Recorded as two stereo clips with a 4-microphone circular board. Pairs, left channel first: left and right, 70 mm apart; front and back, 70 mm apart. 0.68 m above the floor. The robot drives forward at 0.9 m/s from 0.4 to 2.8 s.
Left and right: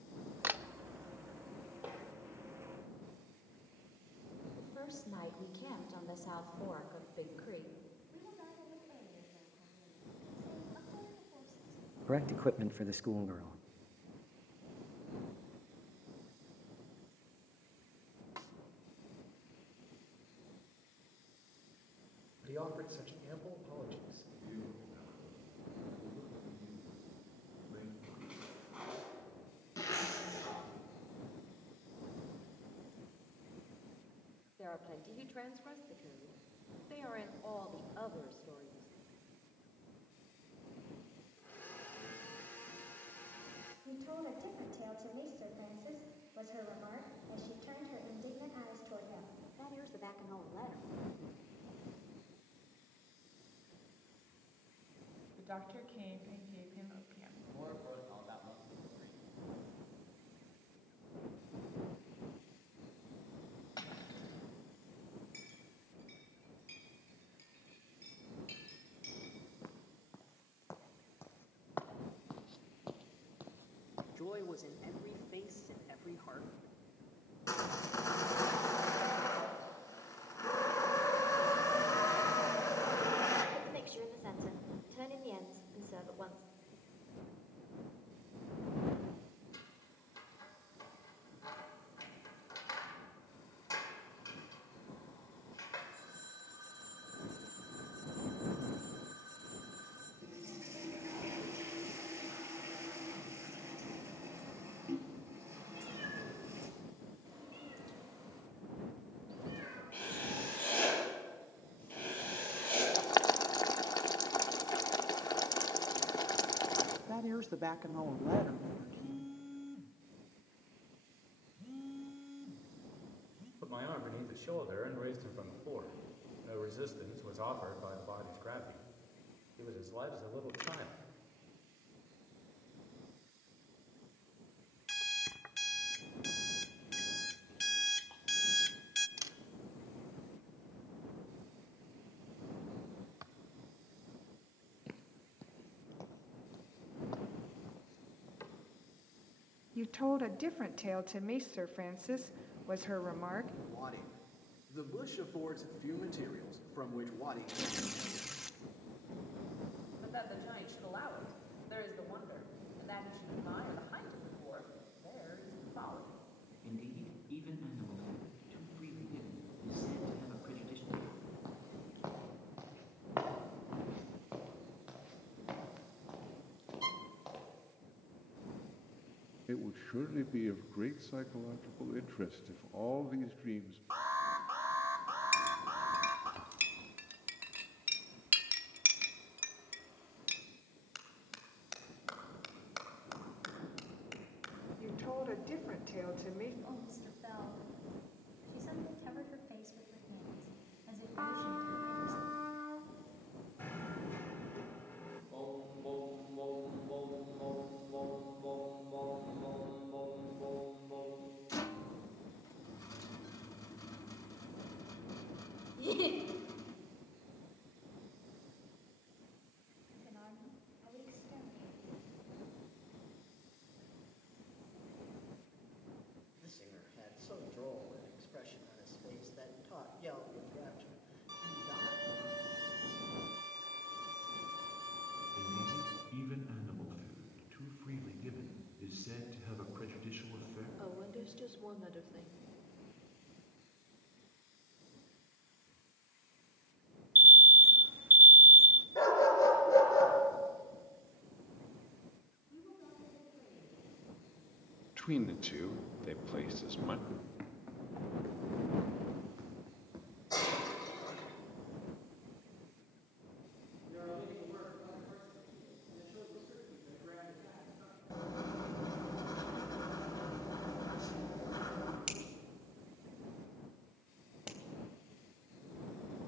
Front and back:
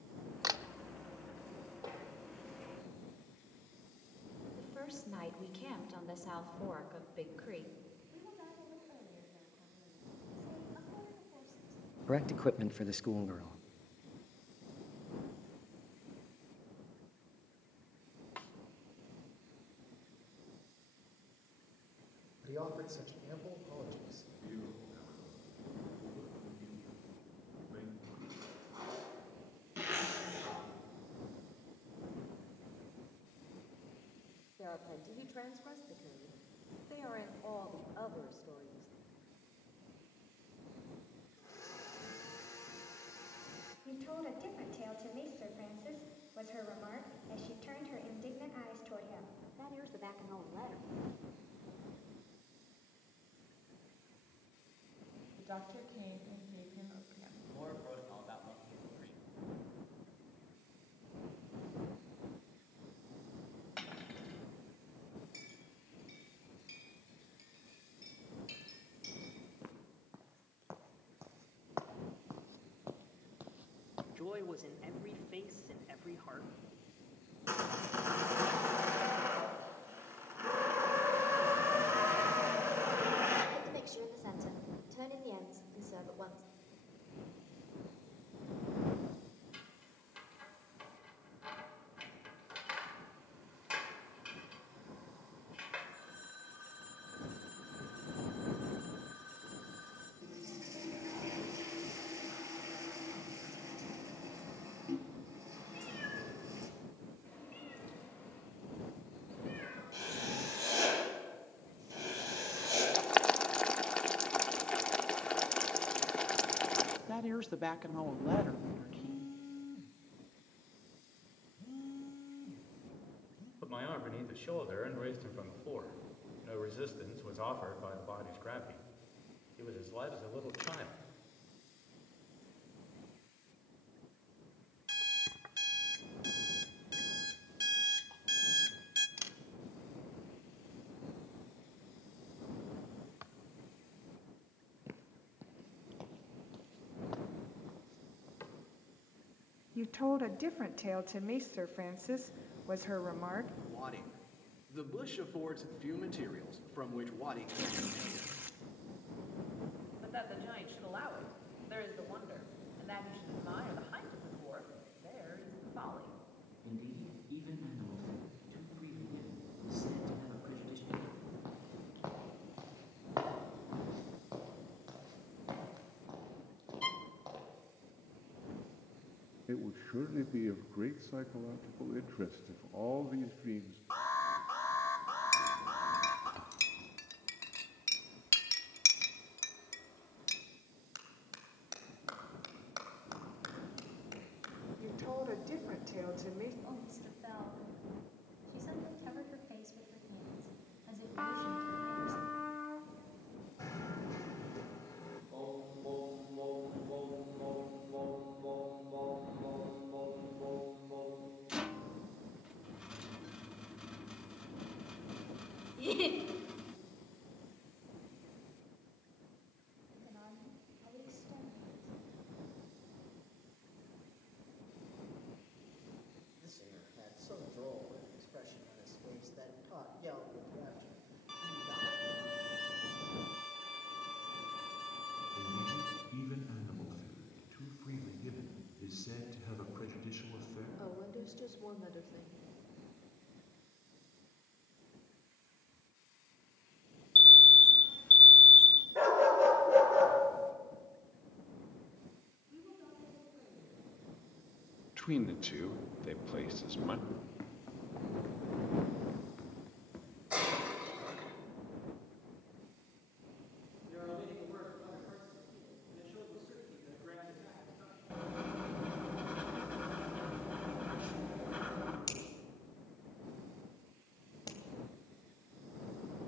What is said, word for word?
The first night we camped on the South Fork of Big Creek. We will dive a little earlier here at Pamplona, say a quarter to four sixty. Correct equipment for the schoolgirl. But he offered such ample apologies. You, look for you. Bring There are plenty who transgress the code. They are in all the other stories. You told a different tale to me, Sir Francis, was her remark, as she turned her indignant eyes toward him. That here's the back of an old letter. The doctor came and gave him a piano. More wrote all about love and glory. Joy was in every face and every heart. Put the mixture in the center, turn in the ends, and serve at once. That here's the back of an old letter, Marquis. Put my arm beneath his shoulder and raised him from the floor. No resistance was offered by the body's gravity. He was as light as a little child. You told a different tale to me, Sir Francis, was her remark. Wadding. The bush affords few materials from which wadding can be made. But that the giant should allow it, there is the wonder, and that he should admire the height of the dwarf, there is the folly. Indeed, even animals, too freely given, is said to have a prejudicial. It would surely be of great psychological interest if all these dreams... You told a different tale to me. Oh, Mister Bell. She suddenly covered her face with her hands, as if wishing to hide herself. With an army, I would exterminate it. The singer had so droll an expression on his face that Tot yelled with rapture. He died. Indeed, even animal food, too freely given, is said to have a prejudicial effect. Oh, and there's just one other thing. Between the two, they placed as much. There are leading the work from other parts of the field, and it shows lucidity that a grand attack is coming.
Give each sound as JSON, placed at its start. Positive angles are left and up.
{"t": 0.4, "sound": "a camera shutter", "azimuth_deg": -150, "distance_m": 0.5}
{"t": 1.8, "sound": "tapping", "azimuth_deg": -155, "distance_m": 5.5}
{"t": 4.6, "sound": "a woman speaking", "azimuth_deg": 95, "distance_m": 3.0}
{"t": 8.1, "sound": "a woman speaking", "azimuth_deg": -135, "distance_m": 4.0}
{"t": 12.1, "sound": "a man speaking", "azimuth_deg": -70, "distance_m": 0.6}
{"t": 18.4, "sound": "a snare drum", "azimuth_deg": -65, "distance_m": 0.8}
{"t": 22.4, "sound": "a man speaking", "azimuth_deg": -155, "distance_m": 3.0}
{"t": 24.4, "sound": "a man speaking", "azimuth_deg": -120, "distance_m": 8.5}
{"t": 28.0, "sound": "a splash", "azimuth_deg": -165, "distance_m": 5.5}
{"t": 29.8, "sound": "a zipper", "azimuth_deg": 130, "distance_m": 7.0}
{"t": 34.6, "sound": "a woman speaking", "azimuth_deg": 20, "distance_m": 2.0}
{"t": 41.4, "sound": "a blender", "azimuth_deg": 30, "distance_m": 2.5}
{"t": 43.9, "sound": "a woman speaking", "azimuth_deg": -80, "distance_m": 3.0}
{"t": 49.6, "sound": "a woman speaking", "azimuth_deg": 130, "distance_m": 2.0}
{"t": 55.4, "sound": "a woman speaking", "azimuth_deg": -155, "distance_m": 3.5}
{"t": 57.5, "sound": "a man speaking", "azimuth_deg": -70, "distance_m": 4.5}
{"t": 63.8, "sound": "cutlery clinking", "azimuth_deg": 85, "distance_m": 2.5}
{"t": 65.3, "sound": "a clink", "azimuth_deg": 145, "distance_m": 10.0}
{"t": 69.6, "sound": "footsteps", "azimuth_deg": 125, "distance_m": 2.5}
{"t": 74.2, "sound": "a man speaking", "azimuth_deg": 110, "distance_m": 1.2}
{"t": 77.5, "sound": "sawing", "azimuth_deg": 130, "distance_m": 3.5}
{"t": 83.5, "sound": "a woman speaking", "azimuth_deg": -150, "distance_m": 1.8}
{"t": 89.5, "sound": "scissors", "azimuth_deg": 110, "distance_m": 3.0}
{"t": 95.9, "sound": "a phone ringing", "azimuth_deg": -115, "distance_m": 3.0}
{"t": 100.2, "sound": "a toilet flushing", "azimuth_deg": -140, "distance_m": 3.0}
{"t": 105.7, "sound": "a cat meowing", "azimuth_deg": -65, "distance_m": 6.0}
{"t": 109.9, "sound": "writing", "azimuth_deg": 150, "distance_m": 9.5}
{"t": 112.9, "sound": "boiling", "azimuth_deg": 75, "distance_m": 0.8}
{"t": 117.1, "sound": "a woman speaking", "azimuth_deg": -95, "distance_m": 0.8}
{"t": 118.9, "sound": "a phone buzzing", "azimuth_deg": -10, "distance_m": 1.0}
{"t": 123.6, "sound": "a man speaking", "azimuth_deg": -70, "distance_m": 3.0}
{"t": 130.5, "sound": "a crack", "azimuth_deg": 35, "distance_m": 1.9}
{"t": 134.9, "sound": "an alarm clock", "azimuth_deg": 175, "distance_m": 0.7}
{"t": 139.2, "sound": "a camera shutter", "azimuth_deg": -130, "distance_m": 0.6}
{"t": 144.9, "sound": "footsteps", "azimuth_deg": -175, "distance_m": 0.8}
{"t": 148.4, "sound": "a cupboard door", "azimuth_deg": 45, "distance_m": 1.7}
{"t": 149.8, "sound": "a woman speaking", "azimuth_deg": -150, "distance_m": 0.8}
{"t": 153.7, "sound": "a man speaking", "azimuth_deg": 75, "distance_m": 2.0}
{"t": 157.5, "sound": "tearing paper", "azimuth_deg": -170, "distance_m": 1.0}
{"t": 160.0, "sound": "a woman speaking", "azimuth_deg": 120, "distance_m": 3.5}
{"t": 166.6, "sound": "a man speaking", "azimuth_deg": 155, "distance_m": 6.0}
{"t": 170.9, "sound": "footsteps", "azimuth_deg": -120, "distance_m": 4.0}
{"t": 176.8, "sound": "a violin", "azimuth_deg": -70, "distance_m": 0.8}
{"t": 179.5, "sound": "a man speaking", "azimuth_deg": 180, "distance_m": 0.7}
{"t": 183.9, "sound": "an alarm", "azimuth_deg": -45, "distance_m": 2.0}
{"t": 185.3, "sound": "a clink", "azimuth_deg": -35, "distance_m": 1.1}
{"t": 190.9, "sound": "a clap", "azimuth_deg": 175, "distance_m": 3.0}
{"t": 194.8, "sound": "a woman speaking", "azimuth_deg": 150, "distance_m": 2.5}
{"t": 196.6, "sound": "a woman speaking", "azimuth_deg": -135, "distance_m": 3.5}
{"t": 201.2, "sound": "a trumpet", "azimuth_deg": -110, "distance_m": 1.5}
{"t": 203.6, "sound": "knocking", "azimuth_deg": 30, "distance_m": 1.5}
{"t": 205.3, "sound": "singing", "azimuth_deg": 170, "distance_m": 8.5}
{"t": 211.5, "sound": "a rattle", "azimuth_deg": 105, "distance_m": 0.9}
{"t": 215.8, "sound": "a giggle", "azimuth_deg": 90, "distance_m": 2.5}
{"t": 219.9, "sound": "a woman speaking", "azimuth_deg": -150, "distance_m": 3.5}
{"t": 226.4, "sound": "a man speaking", "azimuth_deg": 165, "distance_m": 3.5}
{"t": 231.3, "sound": "a violin", "azimuth_deg": -95, "distance_m": 1.9}
{"t": 235.3, "sound": "a man speaking", "azimuth_deg": -35, "distance_m": 5.5}
{"t": 240.8, "sound": "a woman speaking", "azimuth_deg": -20, "distance_m": 2.5}
{"t": 247.2, "sound": "an alarm", "azimuth_deg": -55, "distance_m": 0.8}
{"t": 248.9, "sound": "a dog barking", "azimuth_deg": 125, "distance_m": 6.0}
{"t": 252.5, "sound": "a woman speaking", "azimuth_deg": 125, "distance_m": 9.5}
{"t": 255.0, "sound": "a man speaking", "azimuth_deg": 45, "distance_m": 1.1}
{"t": 257.1, "sound": "running footsteps", "azimuth_deg": -15, "distance_m": 2.5}
{"t": 260.3, "sound": "breaking glass", "azimuth_deg": 110, "distance_m": 6.5}
{"t": 263.9, "sound": "a man speaking", "azimuth_deg": -95, "distance_m": 8.5}
{"t": 268.1, "sound": "writing", "azimuth_deg": 115, "distance_m": 3.5}
{"t": 272.1, "sound": "a finger snap", "azimuth_deg": -15, "distance_m": 3.0}